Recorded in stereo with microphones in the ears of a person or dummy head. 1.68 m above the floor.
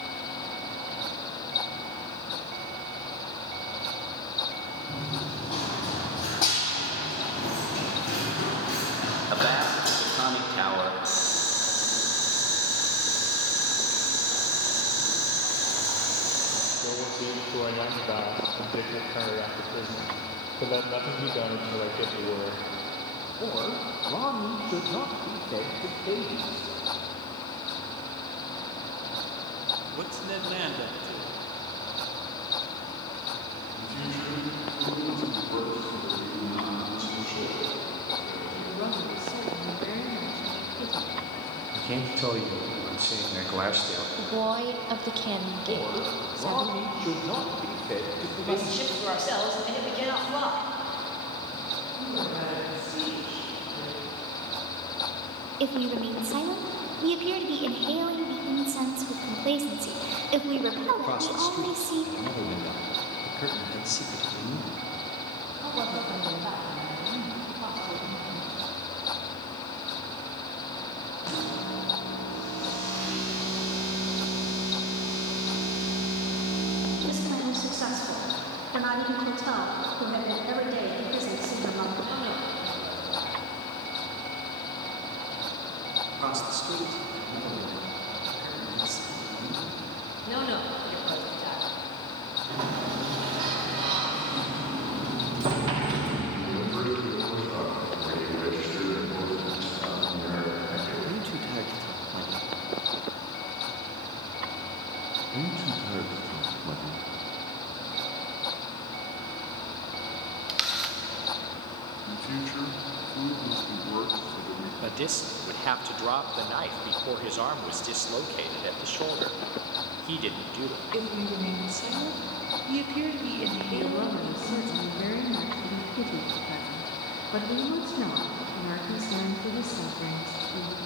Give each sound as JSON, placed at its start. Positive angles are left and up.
{"t": 4.9, "sound": "running footsteps", "side_deg": 20, "distance_m": 3.0}
{"t": 9.3, "sound": "a man speaking", "side_deg": -25, "distance_m": 1.4}
{"t": 11.1, "sound": "boiling", "side_deg": 15, "distance_m": 2.5}
{"t": 16.8, "sound": "a man speaking", "side_deg": 25, "distance_m": 0.6}
{"t": 23.4, "sound": "a man speaking", "side_deg": 25, "distance_m": 0.8}
{"t": 29.9, "sound": "a man speaking", "side_deg": -45, "distance_m": 1.0}
{"t": 33.7, "sound": "a man speaking", "side_deg": 85, "distance_m": 5.0}
{"t": 38.5, "sound": "a woman speaking", "side_deg": 55, "distance_m": 2.0}
{"t": 41.7, "sound": "a man speaking", "side_deg": -10, "distance_m": 1.2}
{"t": 44.2, "sound": "a woman speaking", "side_deg": -25, "distance_m": 0.7}
{"t": 45.7, "sound": "a man speaking", "side_deg": 5, "distance_m": 0.7}
{"t": 48.4, "sound": "a man speaking", "side_deg": 5, "distance_m": 2.0}
{"t": 52.0, "sound": "a woman speaking", "side_deg": -40, "distance_m": 4.0}
{"t": 55.6, "sound": "a woman speaking", "side_deg": -30, "distance_m": 0.9}
{"t": 61.0, "sound": "a man speaking", "side_deg": 40, "distance_m": 0.9}
{"t": 65.6, "sound": "a woman speaking", "side_deg": -20, "distance_m": 0.9}
{"t": 71.3, "sound": "a microwave", "side_deg": 20, "distance_m": 4.5}
{"t": 77.1, "sound": "a woman speaking", "side_deg": -75, "distance_m": 1.3}
{"t": 82.0, "sound": "a woman speaking", "side_deg": -25, "distance_m": 1.7}
{"t": 86.2, "sound": "a man speaking", "side_deg": -65, "distance_m": 1.8}
{"t": 90.2, "sound": "a woman speaking", "side_deg": 50, "distance_m": 1.5}
{"t": 92.5, "sound": "a sliding door", "side_deg": -25, "distance_m": 1.7}
{"t": 96.3, "sound": "a man speaking", "side_deg": 0, "distance_m": 4.5}
{"t": 101.0, "sound": "a man speaking", "side_deg": -30, "distance_m": 0.8}
{"t": 105.3, "sound": "a man speaking", "side_deg": -15, "distance_m": 0.7}
{"t": 110.5, "sound": "a camera shutter", "side_deg": 0, "distance_m": 0.6}
{"t": 112.0, "sound": "a man speaking", "side_deg": 60, "distance_m": 1.0}
{"t": 114.8, "sound": "a man speaking", "side_deg": -40, "distance_m": 0.6}
{"t": 120.9, "sound": "a woman speaking", "side_deg": -45, "distance_m": 1.3}
{"t": 123.7, "sound": "a woman speaking", "side_deg": 65, "distance_m": 0.8}